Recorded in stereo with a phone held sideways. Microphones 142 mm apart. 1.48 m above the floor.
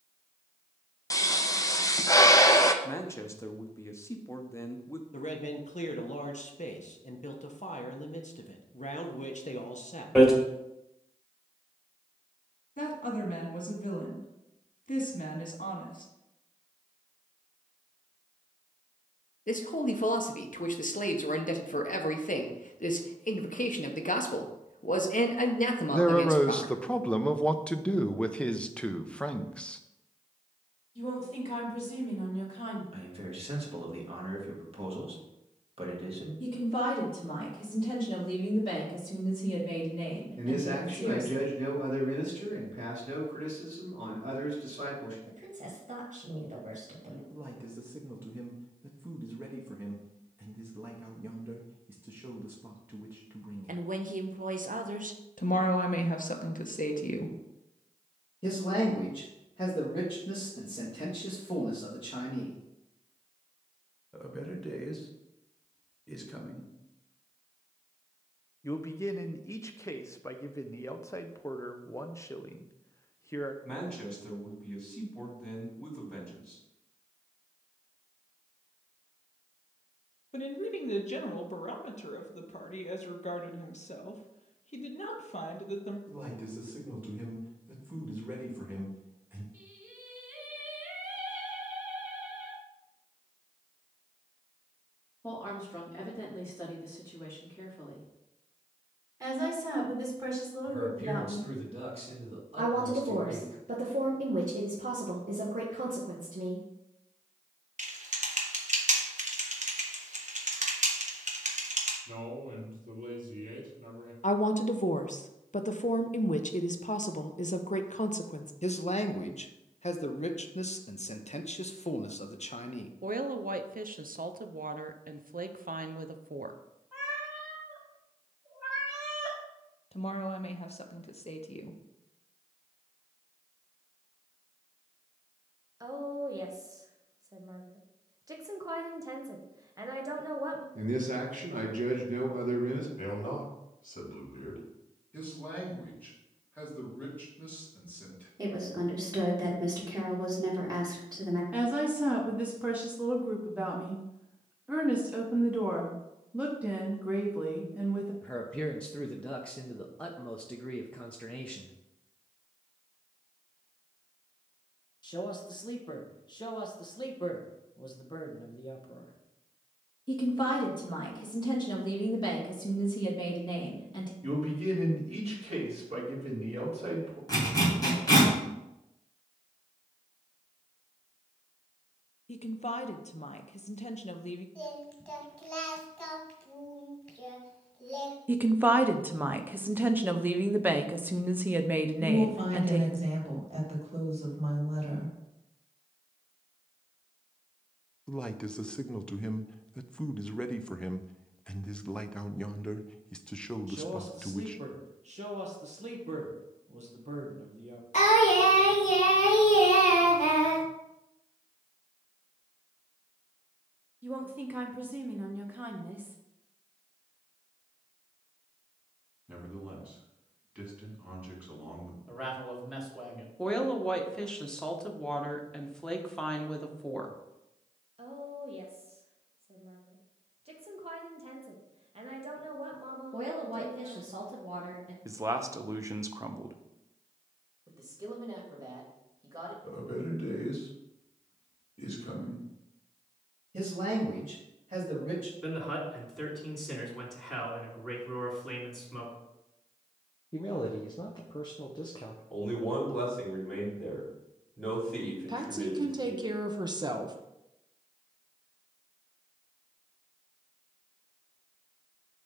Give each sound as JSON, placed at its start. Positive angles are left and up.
{"t": 1.1, "sound": "a pop", "side_deg": 25, "distance_m": 0.5}
{"t": 2.8, "sound": "a man speaking", "side_deg": 20, "distance_m": 0.8}
{"t": 5.1, "sound": "a man speaking", "side_deg": 60, "distance_m": 1.0}
{"t": 10.2, "sound": "hammering", "side_deg": -5, "distance_m": 1.6}
{"t": 12.8, "sound": "a woman speaking", "side_deg": 70, "distance_m": 2.0}
{"t": 19.5, "sound": "a man speaking", "side_deg": 70, "distance_m": 0.9}
{"t": 25.9, "sound": "a man speaking", "side_deg": 10, "distance_m": 0.5}
{"t": 30.9, "sound": "a woman speaking", "side_deg": 50, "distance_m": 2.5}
{"t": 32.9, "sound": "a man speaking", "side_deg": -45, "distance_m": 1.8}
{"t": 36.4, "sound": "a woman speaking", "side_deg": 40, "distance_m": 2.5}
{"t": 40.4, "sound": "a man speaking", "side_deg": -65, "distance_m": 3.5}
{"t": 45.3, "sound": "a woman speaking", "side_deg": -60, "distance_m": 1.9}
{"t": 47.3, "sound": "a man speaking", "side_deg": -15, "distance_m": 1.0}
{"t": 53.7, "sound": "a woman speaking", "side_deg": -70, "distance_m": 0.8}
{"t": 55.4, "sound": "a woman speaking", "side_deg": 75, "distance_m": 0.9}
{"t": 58.4, "sound": "a man speaking", "side_deg": 40, "distance_m": 1.6}
{"t": 64.1, "sound": "a man speaking", "side_deg": 0, "distance_m": 1.4}
{"t": 68.6, "sound": "a man speaking", "side_deg": 20, "distance_m": 0.6}
{"t": 73.6, "sound": "a man speaking", "side_deg": 10, "distance_m": 3.5}
{"t": 80.3, "sound": "a woman speaking", "side_deg": 55, "distance_m": 1.0}
{"t": 86.1, "sound": "a man speaking", "side_deg": -15, "distance_m": 1.9}
{"t": 89.5, "sound": "singing", "side_deg": -15, "distance_m": 3.0}
{"t": 95.2, "sound": "a woman speaking", "side_deg": 20, "distance_m": 3.0}
{"t": 99.2, "sound": "a woman speaking", "side_deg": -25, "distance_m": 2.5}
{"t": 100.7, "sound": "a man speaking", "side_deg": -50, "distance_m": 3.0}
{"t": 102.6, "sound": "a woman speaking", "side_deg": -75, "distance_m": 1.2}
{"t": 107.8, "sound": "typing on a keyboard", "side_deg": -60, "distance_m": 1.1}
{"t": 112.0, "sound": "a man speaking", "side_deg": -75, "distance_m": 2.5}
{"t": 114.2, "sound": "a woman speaking", "side_deg": 60, "distance_m": 0.6}
{"t": 118.6, "sound": "a man speaking", "side_deg": 55, "distance_m": 0.7}
{"t": 123.0, "sound": "a woman speaking", "side_deg": -85, "distance_m": 0.6}
{"t": 126.9, "sound": "a cat meowing", "side_deg": -25, "distance_m": 3.0}
{"t": 129.9, "sound": "a woman speaking", "side_deg": 50, "distance_m": 0.7}
{"t": 135.8, "sound": "a woman speaking", "side_deg": -25, "distance_m": 1.3}
{"t": 140.8, "sound": "a man speaking", "side_deg": -70, "distance_m": 1.3}
{"t": 143.0, "sound": "a man speaking", "side_deg": 60, "distance_m": 2.5}
{"t": 145.1, "sound": "a man speaking", "side_deg": 10, "distance_m": 3.0}
{"t": 148.4, "sound": "a woman speaking", "side_deg": -30, "distance_m": 2.5}
{"t": 151.5, "sound": "a woman speaking", "side_deg": -10, "distance_m": 1.1}
{"t": 158.2, "sound": "a man speaking", "side_deg": 10, "distance_m": 0.6}
{"t": 165.0, "sound": "a man speaking", "side_deg": 30, "distance_m": 1.2}
{"t": 170.1, "sound": "a woman speaking", "side_deg": 30, "distance_m": 1.9}
{"t": 174.2, "sound": "a man speaking", "side_deg": -50, "distance_m": 3.0}
{"t": 177.3, "sound": "a zipper", "side_deg": 30, "distance_m": 2.5}
{"t": 182.3, "sound": "a woman speaking", "side_deg": 55, "distance_m": 0.7}
{"t": 184.6, "sound": "singing", "side_deg": 10, "distance_m": 1.8}
{"t": 188.3, "sound": "a woman speaking", "side_deg": -15, "distance_m": 0.6}
{"t": 192.0, "sound": "a woman speaking", "side_deg": -50, "distance_m": 1.8}
{"t": 198.1, "sound": "a man speaking", "side_deg": 5, "distance_m": 0.6}
{"t": 203.7, "sound": "a man speaking", "side_deg": -55, "distance_m": 1.7}
{"t": 207.9, "sound": "singing", "side_deg": 55, "distance_m": 1.9}
{"t": 214.0, "sound": "a woman speaking", "side_deg": -15, "distance_m": 0.9}
{"t": 219.3, "sound": "a man speaking", "side_deg": -10, "distance_m": 2.5}
{"t": 222.1, "sound": "a man speaking", "side_deg": 0, "distance_m": 2.5}
{"t": 223.4, "sound": "a woman speaking", "side_deg": 5, "distance_m": 1.1}
{"t": 228.0, "sound": "a woman speaking", "side_deg": -45, "distance_m": 1.3}
{"t": 233.1, "sound": "a woman speaking", "side_deg": -50, "distance_m": 1.3}
{"t": 235.1, "sound": "a man speaking", "side_deg": -20, "distance_m": 0.7}
{"t": 237.7, "sound": "a woman speaking", "side_deg": -25, "distance_m": 2.0}
{"t": 239.6, "sound": "a man speaking", "side_deg": 50, "distance_m": 2.0}
{"t": 243.5, "sound": "a man speaking", "side_deg": -85, "distance_m": 2.5}
{"t": 245.4, "sound": "a man speaking", "side_deg": 5, "distance_m": 3.5}
{"t": 250.3, "sound": "a man speaking", "side_deg": 30, "distance_m": 0.7}
{"t": 252.3, "sound": "a man speaking", "side_deg": 5, "distance_m": 3.5}
{"t": 255.3, "sound": "a woman speaking", "side_deg": -30, "distance_m": 0.8}